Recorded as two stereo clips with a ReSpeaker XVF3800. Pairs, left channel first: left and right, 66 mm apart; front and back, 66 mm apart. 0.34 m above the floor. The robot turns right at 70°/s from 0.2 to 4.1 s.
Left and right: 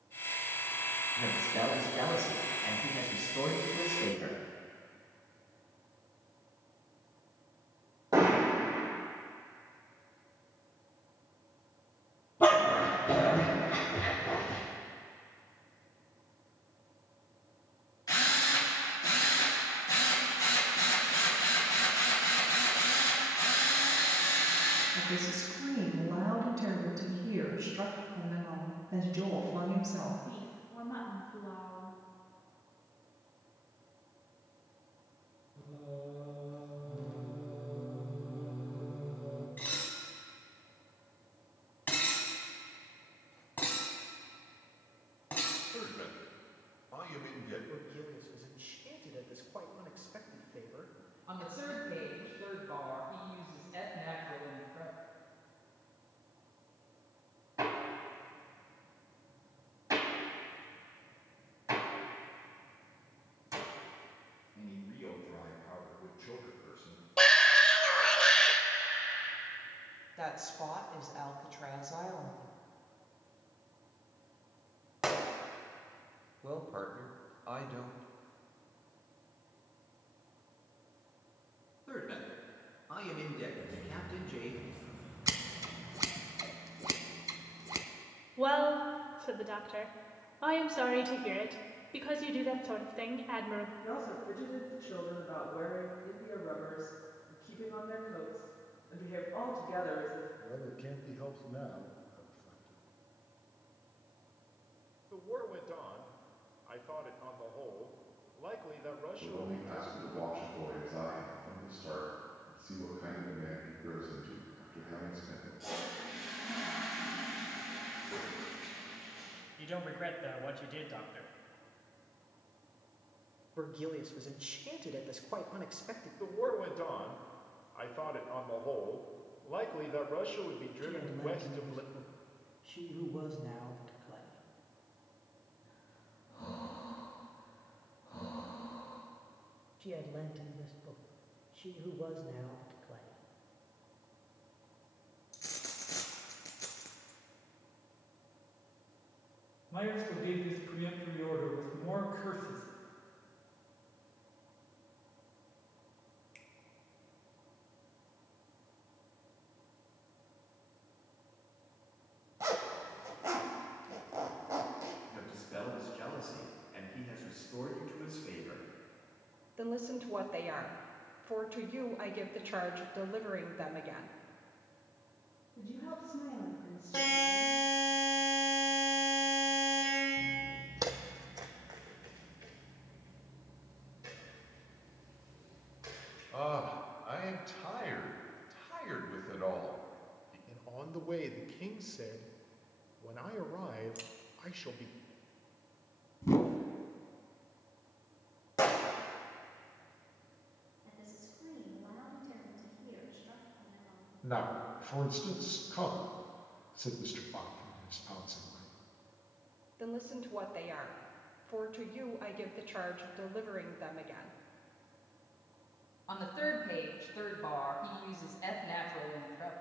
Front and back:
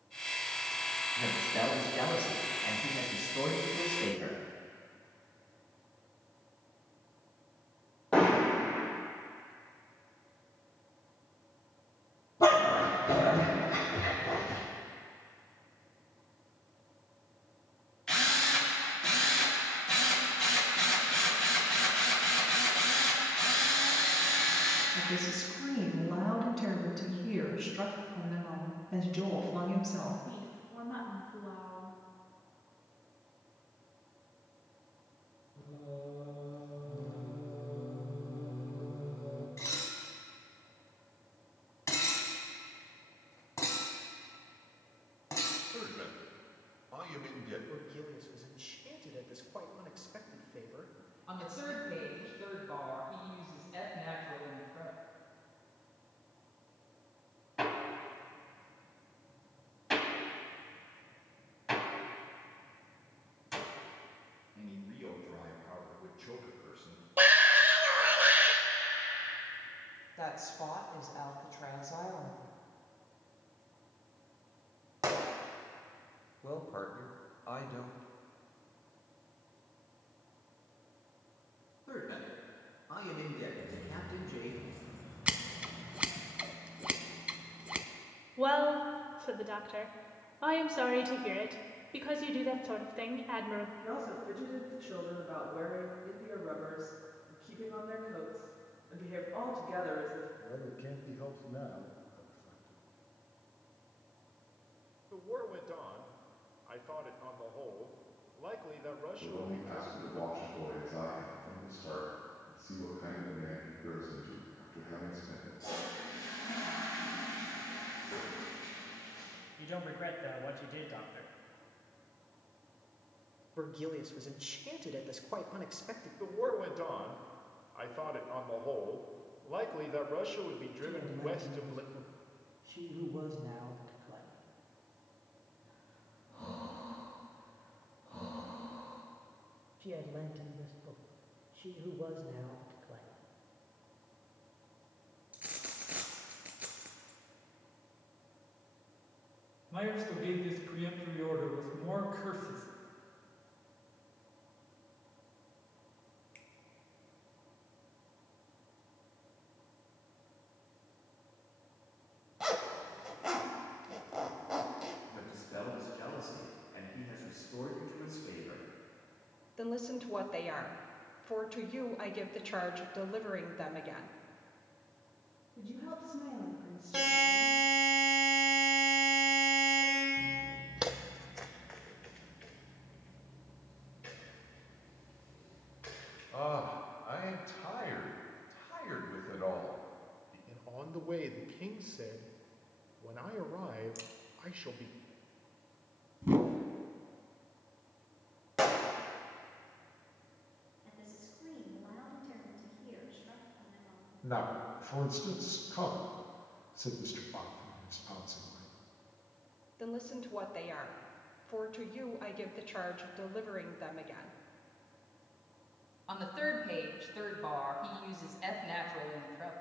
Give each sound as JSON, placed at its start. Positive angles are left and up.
{"t": 1.2, "sound": "a man speaking", "azimuth_deg": -130, "distance_m": 3.0}
{"t": 8.1, "sound": "hammering", "azimuth_deg": -75, "distance_m": 5.0}
{"t": 12.4, "sound": "a dog barking", "azimuth_deg": 30, "distance_m": 5.5}
{"t": 18.1, "sound": "a drill", "azimuth_deg": 75, "distance_m": 5.0}
{"t": 24.9, "sound": "a woman speaking", "azimuth_deg": -90, "distance_m": 4.0}
{"t": 30.2, "sound": "a woman speaking", "azimuth_deg": 55, "distance_m": 5.0}
{"t": 35.6, "sound": "singing", "azimuth_deg": -10, "distance_m": 3.0}
{"t": 39.6, "sound": "dishes clattering", "azimuth_deg": 30, "distance_m": 1.8}
{"t": 45.7, "sound": "a man speaking", "azimuth_deg": 110, "distance_m": 1.9}
{"t": 47.7, "sound": "a man speaking", "azimuth_deg": -110, "distance_m": 1.5}
{"t": 51.3, "sound": "a woman speaking", "azimuth_deg": -90, "distance_m": 3.0}
{"t": 57.6, "sound": "hammering", "azimuth_deg": -85, "distance_m": 1.7}
{"t": 64.5, "sound": "a man speaking", "azimuth_deg": 90, "distance_m": 2.0}
{"t": 67.2, "sound": "a shout", "azimuth_deg": 155, "distance_m": 1.0}
{"t": 70.2, "sound": "a woman speaking", "azimuth_deg": -10, "distance_m": 2.0}
{"t": 75.0, "sound": "a gunshot", "azimuth_deg": -170, "distance_m": 2.0}
{"t": 76.4, "sound": "a woman speaking", "azimuth_deg": -35, "distance_m": 1.3}
{"t": 81.9, "sound": "a man speaking", "azimuth_deg": 20, "distance_m": 3.5}
{"t": 83.5, "sound": "keys jangling", "azimuth_deg": -25, "distance_m": 4.5}
{"t": 85.3, "sound": "scissors", "azimuth_deg": -110, "distance_m": 0.8}
{"t": 88.4, "sound": "a woman speaking", "azimuth_deg": -135, "distance_m": 0.8}
{"t": 93.8, "sound": "a woman speaking", "azimuth_deg": 90, "distance_m": 4.5}
{"t": 100.4, "sound": "a man speaking", "azimuth_deg": 20, "distance_m": 1.9}
{"t": 105.1, "sound": "a man speaking", "azimuth_deg": -130, "distance_m": 1.0}
{"t": 109.2, "sound": "a man speaking", "azimuth_deg": -35, "distance_m": 5.0}
{"t": 115.6, "sound": "a toilet flushing", "azimuth_deg": -5, "distance_m": 5.5}
{"t": 119.6, "sound": "a man speaking", "azimuth_deg": 10, "distance_m": 1.8}
{"t": 123.6, "sound": "a man speaking", "azimuth_deg": -120, "distance_m": 1.0}
{"t": 126.2, "sound": "a man speaking", "azimuth_deg": 105, "distance_m": 1.3}
{"t": 130.8, "sound": "a man speaking", "azimuth_deg": -170, "distance_m": 2.0}
{"t": 135.6, "sound": "breathing", "azimuth_deg": 65, "distance_m": 3.5}
{"t": 139.8, "sound": "a man speaking", "azimuth_deg": -155, "distance_m": 1.1}
{"t": 145.3, "sound": "a dropped coin", "azimuth_deg": 115, "distance_m": 1.2}
{"t": 149.7, "sound": "a man speaking", "azimuth_deg": 90, "distance_m": 6.0}
{"t": 156.3, "sound": "a finger snap", "azimuth_deg": 20, "distance_m": 1.1}
{"t": 162.4, "sound": "a zipper", "azimuth_deg": -100, "distance_m": 1.2}
{"t": 165.1, "sound": "a man speaking", "azimuth_deg": 15, "distance_m": 4.5}
{"t": 169.6, "sound": "a woman speaking", "azimuth_deg": -70, "distance_m": 1.1}
{"t": 175.6, "sound": "a woman speaking", "azimuth_deg": 70, "distance_m": 4.0}
{"t": 176.9, "sound": "a buzzer", "azimuth_deg": 95, "distance_m": 6.0}
{"t": 180.2, "sound": "footsteps", "azimuth_deg": -160, "distance_m": 0.6}
{"t": 186.3, "sound": "a man speaking", "azimuth_deg": 0, "distance_m": 1.6}
{"t": 190.5, "sound": "a man speaking", "azimuth_deg": 170, "distance_m": 0.8}
{"t": 193.9, "sound": "a crack", "azimuth_deg": -150, "distance_m": 0.9}
{"t": 196.2, "sound": "a whoosh", "azimuth_deg": 130, "distance_m": 0.7}
{"t": 198.6, "sound": "a gunshot", "azimuth_deg": 90, "distance_m": 4.5}
{"t": 200.8, "sound": "a woman speaking", "azimuth_deg": -80, "distance_m": 6.0}
{"t": 204.2, "sound": "a man speaking", "azimuth_deg": 30, "distance_m": 2.0}
{"t": 209.8, "sound": "a woman speaking", "azimuth_deg": -60, "distance_m": 1.0}
{"t": 216.1, "sound": "a woman speaking", "azimuth_deg": 95, "distance_m": 2.5}